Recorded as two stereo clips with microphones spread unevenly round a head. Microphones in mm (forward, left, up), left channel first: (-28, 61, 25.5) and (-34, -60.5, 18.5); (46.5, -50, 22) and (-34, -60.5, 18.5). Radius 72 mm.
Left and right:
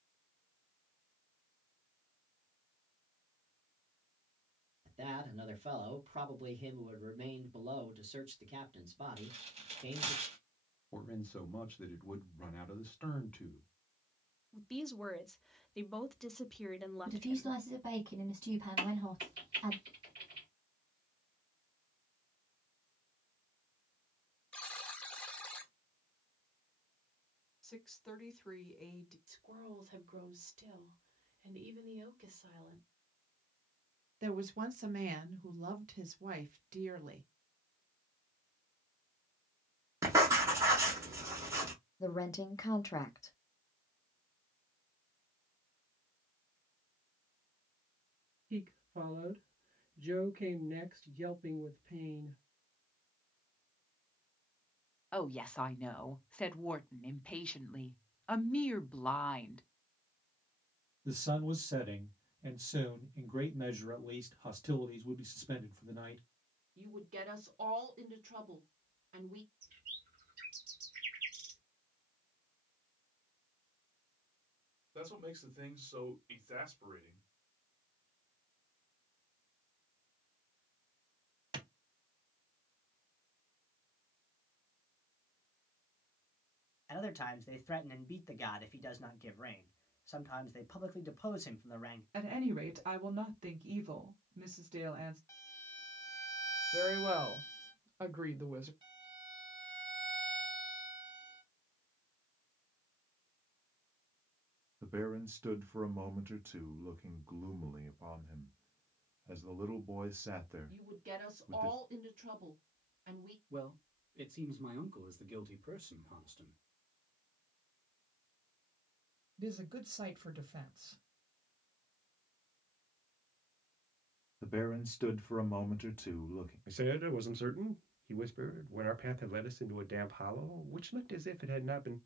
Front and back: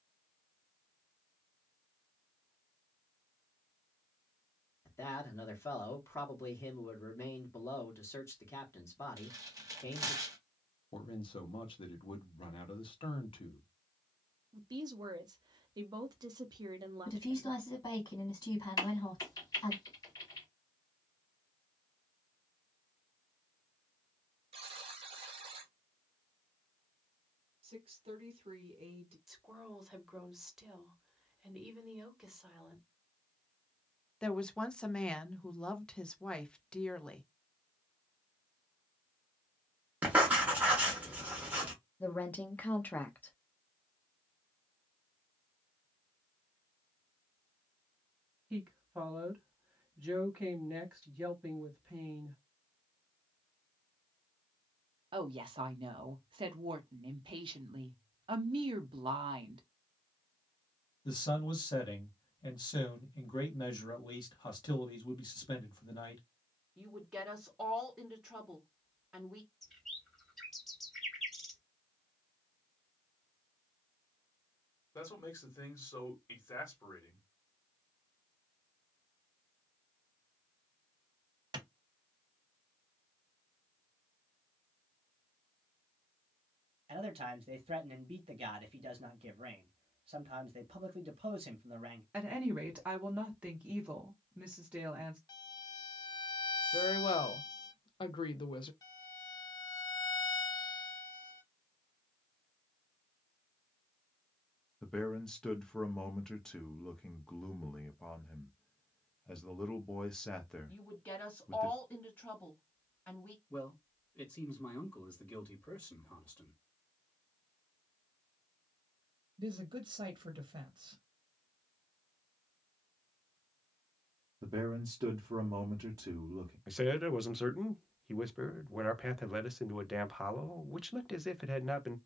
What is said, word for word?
That another fellow, probably him who had remained below to search the captain's body, came to... or in so much that it would run out of the stern tube. With these words, they both disappeared and left. Put a few slices of bacon in a stew pan when hot. Add... six thirty-three A D. Squirrels have grown still, and even the oak is silent. There was once a man who loved his wife dearly. The renting contract. Peek followed. Joe came next, yelping with pain. "Oh, yes, I know," said Wharton impatiently. "A mere blind." The sun was setting, and soon, in great measure at least, hostilities would be suspended for the night. "You would get us all into trouble, and we..." That's what makes the thing so exasperating. At other times, they threaten and beat the god if he does not give rain. Sometimes they publicly depose him from the rank. At any rate, I will not think evil, Missus Dale answered. Very well, agreed the wizard. The Baron stood for a moment or two looking gloomily upon him, as the little boy sat there. "You would get us all the... into trouble, and we..." "Well, it seems my uncle is the guilty person, Coniston." "It is a good site for defense." The Baron stood for a moment or two looking. "I said I wasn't certain," he whispered, when our path had led us into a damp hollow, which looked as if it had not been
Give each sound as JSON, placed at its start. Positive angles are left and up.
{"t": 4.8, "sound": "a man speaking", "azimuth_deg": -50, "distance_m": 1.1}
{"t": 9.2, "sound": "tearing paper", "azimuth_deg": -125, "distance_m": 1.0}
{"t": 10.9, "sound": "a man speaking", "azimuth_deg": 5, "distance_m": 0.7}
{"t": 14.5, "sound": "a woman speaking", "azimuth_deg": 180, "distance_m": 0.5}
{"t": 17.1, "sound": "a woman speaking", "azimuth_deg": -35, "distance_m": 1.6}
{"t": 18.8, "sound": "a crack", "azimuth_deg": -35, "distance_m": 1.2}
{"t": 24.5, "sound": "a buzzer", "azimuth_deg": 165, "distance_m": 0.7}
{"t": 27.6, "sound": "a woman speaking", "azimuth_deg": 175, "distance_m": 0.9}
{"t": 29.3, "sound": "a woman speaking", "azimuth_deg": -90, "distance_m": 1.3}
{"t": 34.2, "sound": "a woman speaking", "azimuth_deg": -75, "distance_m": 0.6}
{"t": 40.0, "sound": "writing", "azimuth_deg": -125, "distance_m": 0.9}
{"t": 42.0, "sound": "a woman speaking", "azimuth_deg": 55, "distance_m": 0.5}
{"t": 48.5, "sound": "a woman speaking", "azimuth_deg": -100, "distance_m": 1.4}
{"t": 55.1, "sound": "a woman speaking", "azimuth_deg": 170, "distance_m": 0.5}
{"t": 61.0, "sound": "a man speaking", "azimuth_deg": -25, "distance_m": 1.2}
{"t": 66.8, "sound": "a woman speaking", "azimuth_deg": -95, "distance_m": 1.1}
{"t": 69.6, "sound": "a bird", "azimuth_deg": -80, "distance_m": 1.5}
{"t": 75.0, "sound": "a man speaking", "azimuth_deg": -50, "distance_m": 1.4}
{"t": 81.5, "sound": "a clap", "azimuth_deg": -145, "distance_m": 0.9}
{"t": 86.9, "sound": "a man speaking", "azimuth_deg": 155, "distance_m": 0.9}
{"t": 92.1, "sound": "a woman speaking", "azimuth_deg": -100, "distance_m": 0.8}
{"t": 95.3, "sound": "a violin", "azimuth_deg": 20, "distance_m": 0.5}
{"t": 96.7, "sound": "a woman speaking", "azimuth_deg": -15, "distance_m": 0.6}
{"t": 98.8, "sound": "a violin", "azimuth_deg": -40, "distance_m": 0.9}
{"t": 104.8, "sound": "a man speaking", "azimuth_deg": -70, "distance_m": 0.5}
{"t": 110.7, "sound": "a woman speaking", "azimuth_deg": -60, "distance_m": 1.3}
{"t": 113.5, "sound": "a man speaking", "azimuth_deg": -65, "distance_m": 1.2}
{"t": 119.4, "sound": "a man speaking", "azimuth_deg": -145, "distance_m": 0.8}
{"t": 124.4, "sound": "a man speaking", "azimuth_deg": 165, "distance_m": 0.6}
{"t": 126.7, "sound": "a man speaking", "azimuth_deg": -85, "distance_m": 0.6}